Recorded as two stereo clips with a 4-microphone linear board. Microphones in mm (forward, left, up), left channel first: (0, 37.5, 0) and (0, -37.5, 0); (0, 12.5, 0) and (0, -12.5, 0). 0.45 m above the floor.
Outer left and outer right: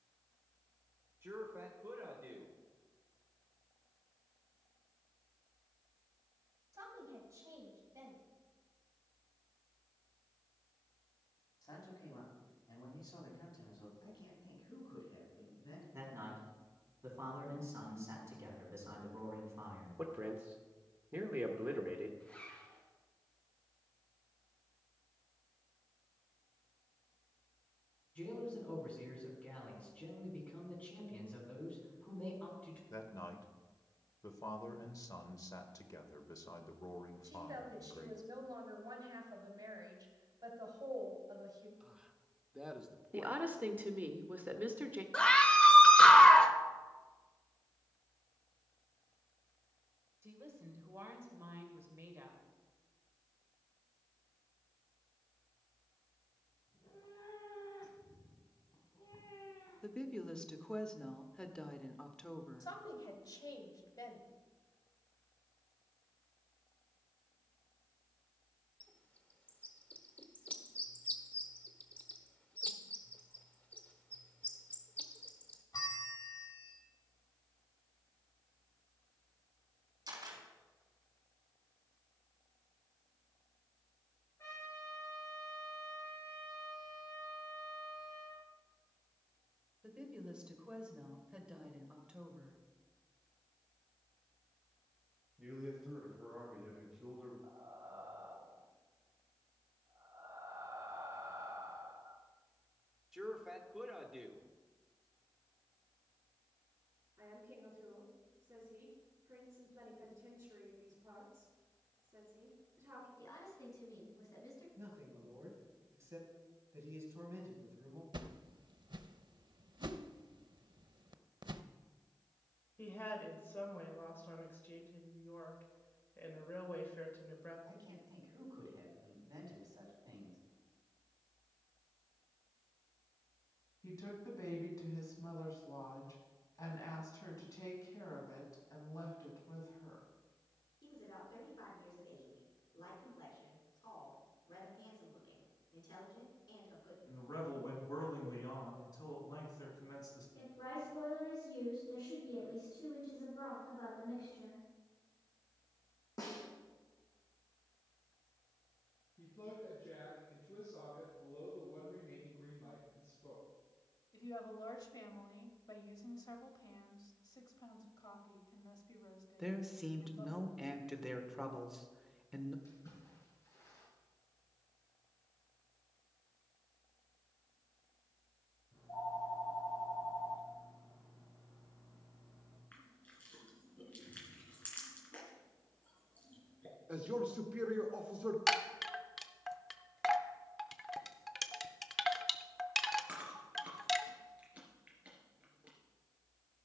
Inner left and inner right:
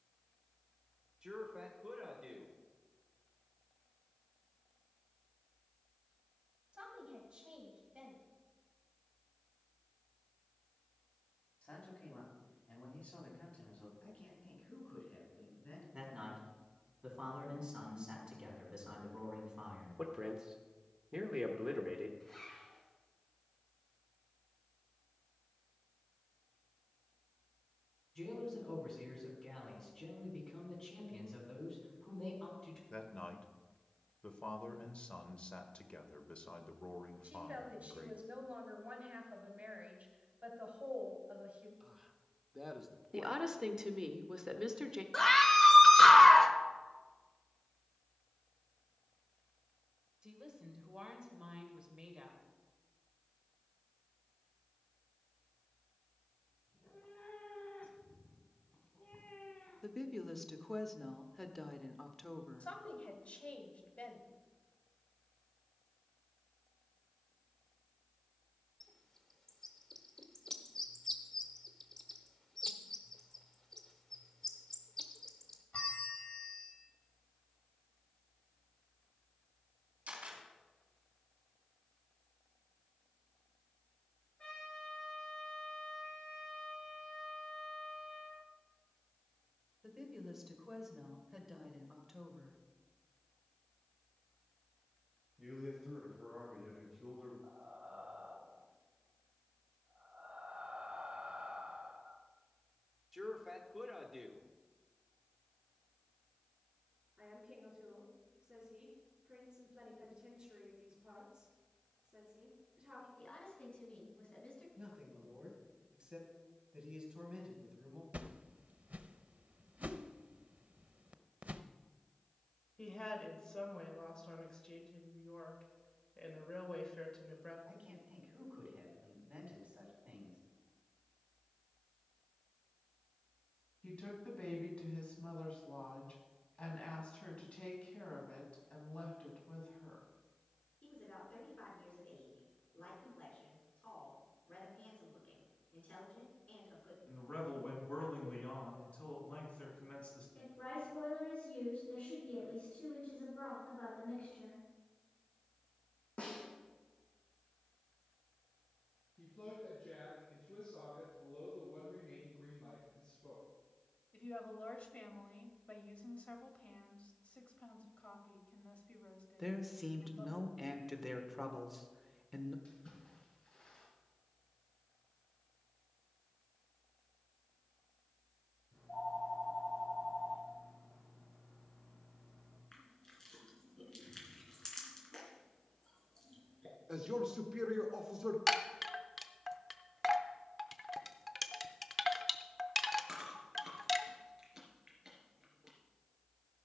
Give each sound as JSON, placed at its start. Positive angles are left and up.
{"t": 1.2, "sound": "a man speaking", "side_deg": -35, "distance_m": 1.2}
{"t": 6.7, "sound": "a woman speaking", "side_deg": -45, "distance_m": 3.0}
{"t": 11.6, "sound": "a man speaking", "side_deg": 65, "distance_m": 3.5}
{"t": 14.0, "sound": "a man speaking", "side_deg": 80, "distance_m": 5.5}
{"t": 15.9, "sound": "a man speaking", "side_deg": -40, "distance_m": 4.5}
{"t": 20.0, "sound": "a man speaking", "side_deg": -30, "distance_m": 1.0}
{"t": 22.2, "sound": "a zipper", "side_deg": 20, "distance_m": 3.5}
{"t": 28.1, "sound": "a man speaking", "side_deg": 20, "distance_m": 4.5}
{"t": 32.9, "sound": "a man speaking", "side_deg": 50, "distance_m": 1.2}
{"t": 37.2, "sound": "a woman speaking", "side_deg": -70, "distance_m": 2.5}
{"t": 41.8, "sound": "a man speaking", "side_deg": -10, "distance_m": 0.8}
{"t": 43.1, "sound": "a woman speaking", "side_deg": -25, "distance_m": 1.0}
{"t": 45.1, "sound": "a scream", "side_deg": 15, "distance_m": 1.3}
{"t": 50.2, "sound": "a woman speaking", "side_deg": -35, "distance_m": 1.8}
{"t": 56.7, "sound": "a cat meowing", "side_deg": 70, "distance_m": 1.8}
{"t": 59.8, "sound": "a woman speaking", "side_deg": 10, "distance_m": 0.9}
{"t": 62.6, "sound": "a woman speaking", "side_deg": 60, "distance_m": 1.9}
{"t": 68.8, "sound": "a bird", "side_deg": 25, "distance_m": 1.2}
{"t": 75.7, "sound": "a bell", "side_deg": 60, "distance_m": 2.5}
{"t": 80.1, "sound": "a camera shutter", "side_deg": -65, "distance_m": 3.0}
{"t": 84.4, "sound": "a trumpet", "side_deg": 45, "distance_m": 5.0}
{"t": 89.8, "sound": "a woman speaking", "side_deg": -15, "distance_m": 2.0}
{"t": 95.4, "sound": "a man speaking", "side_deg": -10, "distance_m": 2.5}
{"t": 97.4, "sound": "breathing", "side_deg": -55, "distance_m": 1.8}
{"t": 103.1, "sound": "a man speaking", "side_deg": -5, "distance_m": 1.0}
{"t": 107.2, "sound": "a woman speaking", "side_deg": -40, "distance_m": 4.5}
{"t": 113.2, "sound": "a woman speaking", "side_deg": 55, "distance_m": 4.0}
{"t": 114.8, "sound": "a man speaking", "side_deg": -40, "distance_m": 3.5}
{"t": 118.1, "sound": "a whoosh", "side_deg": -85, "distance_m": 0.5}
{"t": 122.8, "sound": "a woman speaking", "side_deg": 30, "distance_m": 2.0}
{"t": 127.7, "sound": "a man speaking", "side_deg": -65, "distance_m": 3.0}
{"t": 133.8, "sound": "a woman speaking", "side_deg": 55, "distance_m": 4.0}
{"t": 140.8, "sound": "a woman speaking", "side_deg": 75, "distance_m": 5.5}
{"t": 147.1, "sound": "a man speaking", "side_deg": 60, "distance_m": 4.5}
{"t": 150.3, "sound": "a woman speaking", "side_deg": 75, "distance_m": 5.0}
{"t": 156.2, "sound": "a snare drum", "side_deg": 55, "distance_m": 4.0}
{"t": 159.2, "sound": "a woman speaking", "side_deg": 50, "distance_m": 4.5}
{"t": 164.1, "sound": "a woman speaking", "side_deg": 65, "distance_m": 1.7}
{"t": 169.4, "sound": "a man speaking", "side_deg": -5, "distance_m": 1.3}
{"t": 172.7, "sound": "a splash", "side_deg": 45, "distance_m": 4.5}
{"t": 178.7, "sound": "a phone ringing", "side_deg": 85, "distance_m": 4.5}
{"t": 182.7, "sound": "crushing", "side_deg": 25, "distance_m": 3.0}
{"t": 186.9, "sound": "a man speaking", "side_deg": -25, "distance_m": 1.0}
{"t": 188.5, "sound": "a chime", "side_deg": 0, "distance_m": 0.6}
{"t": 193.1, "sound": "chewing", "side_deg": -20, "distance_m": 3.0}